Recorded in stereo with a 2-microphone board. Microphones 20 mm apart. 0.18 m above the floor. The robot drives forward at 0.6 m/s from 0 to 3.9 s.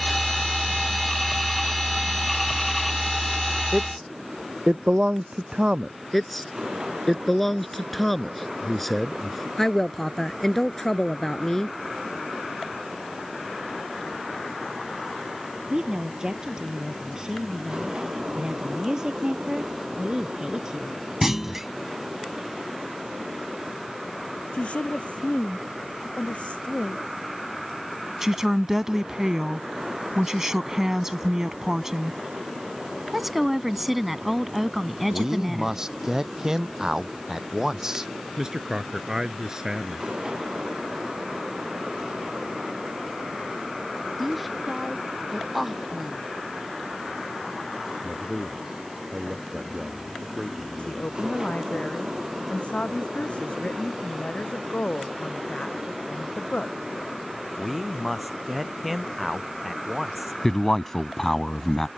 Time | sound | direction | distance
3.7 | a man speaking | 50° right (ahead or behind) | ?
6.1 | a man speaking | 10° left (ahead or behind) | ?
9.6 | a woman speaking | 20° left (ahead or behind) | ?
15.7 | a woman speaking | 40° right (ahead or behind) | ?
21.2 | a clunk | 20° right (ahead or behind) | ?
24.5 | a woman speaking | 85° left | ?
28.2 | a woman speaking | 25° right (ahead or behind) | ?
33.1 | a woman speaking | 10° right (ahead or behind) | ?
35.1 | a man speaking | 30° right (ahead or behind) | ?
38.4 | a man speaking | 35° right (ahead or behind) | ?
44.2 | a woman speaking | 5° right (ahead or behind) | ?
48.0 | a man speaking | 25° right (ahead or behind) | ?
50.8 | a woman speaking | 80° left | ?
57.6 | a man speaking | 5° right (ahead or behind) | ?
60.4 | a man speaking | 20° left (ahead or behind) | ?